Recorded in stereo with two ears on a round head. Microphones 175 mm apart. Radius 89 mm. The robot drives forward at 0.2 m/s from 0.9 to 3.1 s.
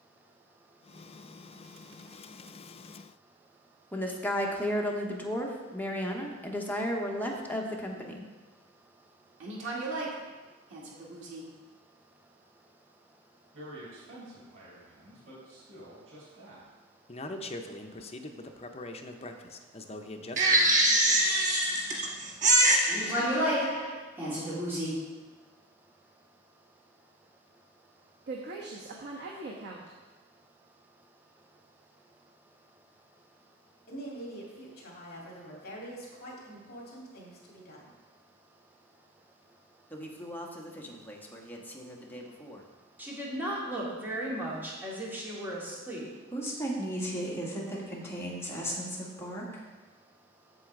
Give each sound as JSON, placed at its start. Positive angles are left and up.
{"t": 3.9, "sound": "a woman speaking", "side_deg": 10, "distance_m": 1.0}
{"t": 9.4, "sound": "a woman speaking", "side_deg": -70, "distance_m": 2.0}
{"t": 13.5, "sound": "a man speaking", "side_deg": -65, "distance_m": 4.0}
{"t": 17.1, "sound": "a man speaking", "side_deg": 30, "distance_m": 0.7}
{"t": 20.4, "sound": "a baby crying", "side_deg": -40, "distance_m": 1.1}
{"t": 22.9, "sound": "a woman speaking", "side_deg": -10, "distance_m": 3.0}
{"t": 28.3, "sound": "a woman speaking", "side_deg": -60, "distance_m": 1.0}
{"t": 33.9, "sound": "a woman speaking", "side_deg": 55, "distance_m": 2.5}
{"t": 39.9, "sound": "a man speaking", "side_deg": 10, "distance_m": 1.1}
{"t": 43.0, "sound": "a woman speaking", "side_deg": -10, "distance_m": 2.0}
{"t": 46.3, "sound": "a woman speaking", "side_deg": 15, "distance_m": 2.0}